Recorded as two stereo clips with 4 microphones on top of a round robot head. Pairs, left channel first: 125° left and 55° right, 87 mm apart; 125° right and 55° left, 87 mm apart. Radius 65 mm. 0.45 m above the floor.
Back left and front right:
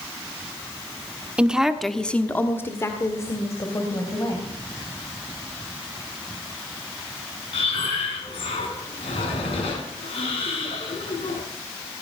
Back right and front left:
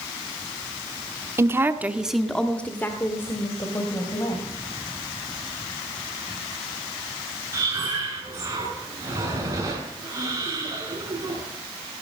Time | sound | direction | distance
1.4 | a woman speaking | 15° left | 1.6 m
7.5 | breathing | 110° left | 6.5 m